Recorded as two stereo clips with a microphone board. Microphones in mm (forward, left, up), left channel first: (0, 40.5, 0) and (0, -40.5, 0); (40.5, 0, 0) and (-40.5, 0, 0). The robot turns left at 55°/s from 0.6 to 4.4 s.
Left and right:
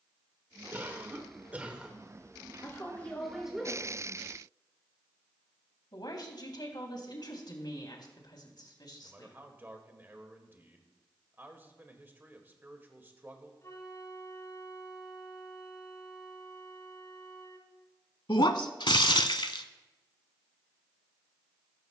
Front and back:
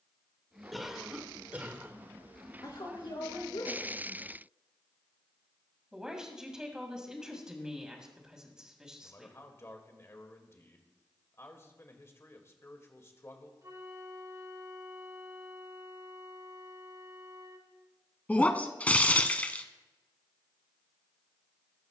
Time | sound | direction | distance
0.7 | a cough | 90° right | 1.5 m
2.6 | a woman speaking | 40° left | 4.5 m
5.9 | a woman speaking | 100° left | 2.5 m
9.0 | a man speaking | 40° right | 1.7 m
13.6 | a flute | 135° left | 3 m
18.3 | breaking glass | 70° left | 0.8 m